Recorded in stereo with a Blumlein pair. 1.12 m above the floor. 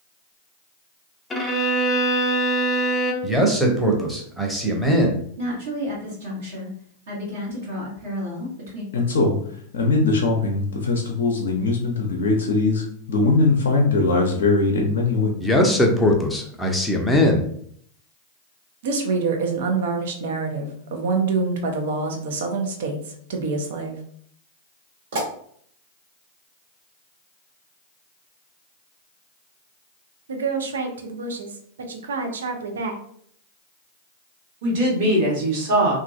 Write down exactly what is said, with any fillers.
Yes, said Porthos, I see a man. Naturally, at this juncture, I began to draw a parallel between. And so, amid the shopping, the festivals, and the amusement of the great cities, the women find their lives varied in many ways. Yes, said Porthos, I see a man. This reader is an unvarnished narrative of one doomed by the laws of the southern states to be a slave. The girl shrank to the bushes, but she cried sharply back. We did meet, as you saw,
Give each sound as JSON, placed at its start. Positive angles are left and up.
{"t": 1.3, "sound": "a violin", "azimuth_deg": 10, "distance_m": 0.6}
{"t": 3.2, "sound": "a man speaking", "azimuth_deg": 0, "distance_m": 0.8}
{"t": 5.4, "sound": "a woman speaking", "azimuth_deg": -60, "distance_m": 1.1}
{"t": 8.9, "sound": "a man speaking", "azimuth_deg": 60, "distance_m": 0.5}
{"t": 15.4, "sound": "a man speaking", "azimuth_deg": 5, "distance_m": 0.6}
{"t": 18.8, "sound": "a woman speaking", "azimuth_deg": -55, "distance_m": 0.6}
{"t": 25.1, "sound": "a pop", "azimuth_deg": -55, "distance_m": 1.4}
{"t": 30.3, "sound": "a woman speaking", "azimuth_deg": -65, "distance_m": 0.5}
{"t": 34.6, "sound": "a woman speaking", "azimuth_deg": -50, "distance_m": 1.2}